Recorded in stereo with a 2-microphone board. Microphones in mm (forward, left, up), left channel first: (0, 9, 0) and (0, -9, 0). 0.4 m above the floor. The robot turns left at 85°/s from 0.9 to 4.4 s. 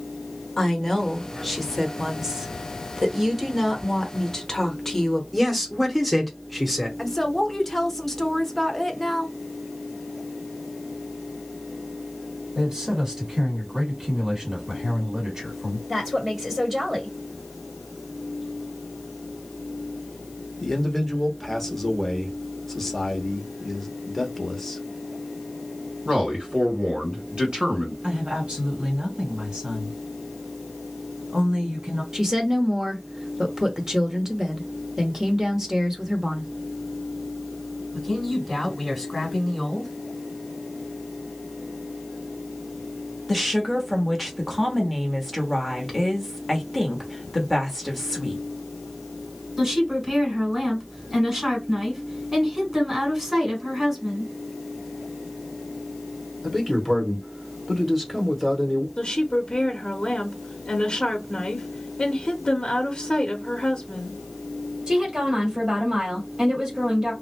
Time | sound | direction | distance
0.6 | a woman speaking | 20° left (ahead or behind) | 0.9 m
5.3 | a man speaking | centre (ahead or behind) | 0.8 m
7.0 | a woman speaking | 5° left (ahead or behind) | 0.8 m
12.6 | a man speaking | 30° right (ahead or behind) | 1.6 m
15.9 | a woman speaking | 20° right (ahead or behind) | 1.5 m
20.6 | a man speaking | 10° left (ahead or behind) | 0.8 m
26.1 | a man speaking | 55° right (ahead or behind) | 1.8 m
28.0 | a woman speaking | 60° right (ahead or behind) | 1.9 m
32.1 | a woman speaking | 30° right (ahead or behind) | 0.8 m
37.9 | a man speaking | centre (ahead or behind) | 1.8 m
43.3 | a woman speaking | centre (ahead or behind) | 1.1 m
49.6 | a woman speaking | 25° right (ahead or behind) | 2 m
56.4 | a man speaking | 15° right (ahead or behind) | 1.1 m
59.0 | a woman speaking | 40° left (ahead or behind) | 0.9 m
64.9 | a woman speaking | 40° right (ahead or behind) | 1.8 m